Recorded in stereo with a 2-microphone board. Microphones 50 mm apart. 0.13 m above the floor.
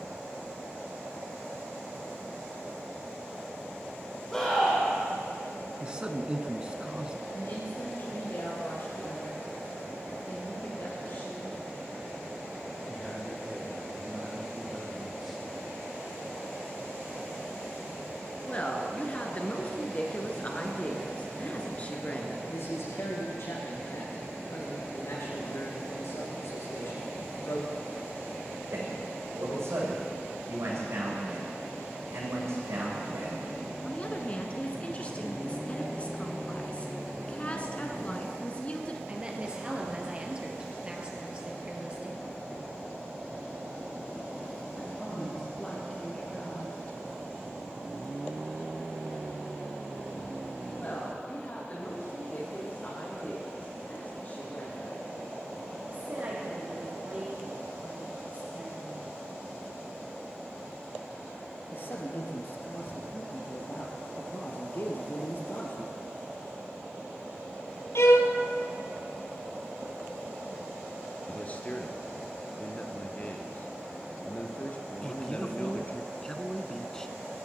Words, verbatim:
A sudden entry stars. Well, you have the most ridiculous ideas, hasn't she, Brenda? This is Terry Chapman, president of the National American Philosophical Association. Well, so he went down and went down again. On the other hand, it is interesting this Oedipus complex. Cast out of life was yielded. I met Miss Helen as I entered, Max said carelessly. Sudden entrance caused the people to about applause and gave when he was dancing. They stared at him. They met in the gaze. And then first, they looked at a building. Cavalry Beach.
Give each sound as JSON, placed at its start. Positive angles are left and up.
{"t": 4.3, "sound": "a scream", "side_deg": 10, "distance_m": 5.0}
{"t": 5.8, "sound": "a man speaking", "side_deg": -20, "distance_m": 1.3}
{"t": 7.3, "sound": "a woman speaking", "side_deg": 55, "distance_m": 3.5}
{"t": 12.9, "sound": "a man speaking", "side_deg": -5, "distance_m": 5.0}
{"t": 18.5, "sound": "a woman speaking", "side_deg": 30, "distance_m": 2.0}
{"t": 22.5, "sound": "a man speaking", "side_deg": 75, "distance_m": 8.0}
{"t": 28.7, "sound": "a man speaking", "side_deg": -75, "distance_m": 8.5}
{"t": 33.9, "sound": "a woman speaking", "side_deg": 30, "distance_m": 1.7}
{"t": 39.1, "sound": "a woman speaking", "side_deg": -25, "distance_m": 2.5}
{"t": 44.8, "sound": "a woman speaking", "side_deg": 15, "distance_m": 4.5}
{"t": 50.8, "sound": "a woman speaking", "side_deg": 35, "distance_m": 5.5}
{"t": 55.9, "sound": "a woman speaking", "side_deg": -45, "distance_m": 6.5}
{"t": 61.7, "sound": "a man speaking", "side_deg": 45, "distance_m": 2.5}
{"t": 68.0, "sound": "a violin", "side_deg": 65, "distance_m": 1.1}
{"t": 71.3, "sound": "a man speaking", "side_deg": 35, "distance_m": 2.0}
{"t": 75.0, "sound": "a man speaking", "side_deg": 15, "distance_m": 1.1}